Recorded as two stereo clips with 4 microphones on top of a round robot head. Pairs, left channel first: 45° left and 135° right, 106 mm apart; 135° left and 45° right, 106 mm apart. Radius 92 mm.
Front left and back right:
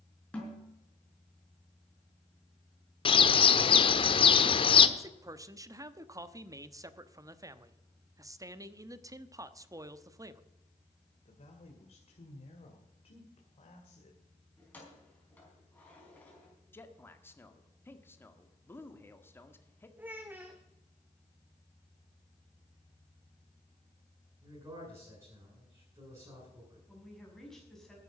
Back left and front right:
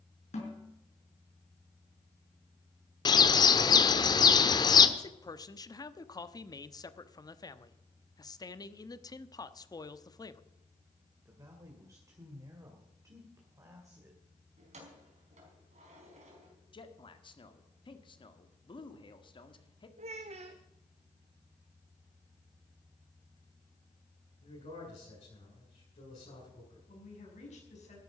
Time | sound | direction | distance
0.3 | a snare drum | 125° left | 5 m
3.0 | a bird | 85° left | 1.0 m
5.0 | a man speaking | 175° left | 1.0 m
11.2 | a man speaking | 15° left | 2 m
14.6 | keys jangling | 30° right | 4.5 m
16.7 | a man speaking | 110° left | 1.8 m
20.0 | a child speaking | 60° right | 1.1 m
24.4 | a man speaking | 160° left | 8 m
26.9 | a woman speaking | 130° left | 6 m